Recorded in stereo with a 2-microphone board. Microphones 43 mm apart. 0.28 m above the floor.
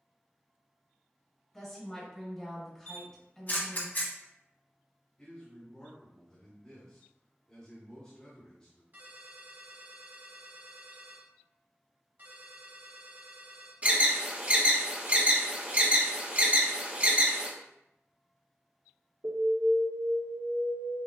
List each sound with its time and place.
1.5 s a woman speaking: 10° left (ahead or behind), 1.3 m
2.9 s a camera shutter: 40° left (ahead or behind), 0.8 m
5.2 s a man speaking: 20° left (ahead or behind), 1.6 m
8.9 s a ringtone: 60° right (ahead or behind), 1.4 m
13.8 s an alarm: 35° right (ahead or behind), 0.8 m
19.2 s an alarm: 70° right (ahead or behind), 1.7 m